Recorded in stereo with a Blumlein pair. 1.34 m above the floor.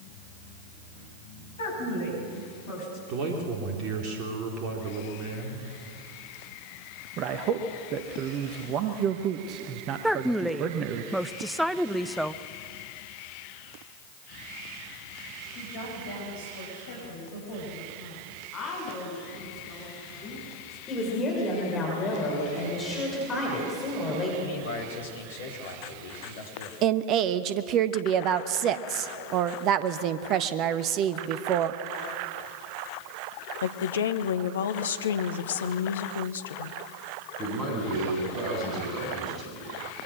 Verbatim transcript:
Certainly. Most delightful, my dear sir, replied the little man. But I hope that to lose one of your boots is not Certainly. ordinary. Most decidedly so. He jotted down his sword carefully before he was I know where he was going. He was near the Underground Railroad and was sure to find it sooner or later. In age, it appeared to be about six, or that was the impression I received before. Like the jangling of all the strings of some musical instrument. It might have been thousands of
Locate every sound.
1.6 s a woman speaking: 60° left, 8 m; by 3.0 s 50° left, 8.5 m
3.1 s a man speaking: 40° right, 4 m
7.2 s a man speaking: 35° right, 1.3 m
10.0 s a woman speaking: straight ahead, 0.7 m
15.6 s a woman speaking: 55° left, 6 m
18.5 s a woman speaking: 30° left, 10 m
20.9 s a woman speaking: 25° left, 6.5 m
24.4 s a man speaking: 60° left, 4.5 m
26.8 s a woman speaking: 35° right, 1.1 m
33.6 s a woman speaking: 65° left, 1.1 m
37.4 s a man speaking: 25° right, 9 m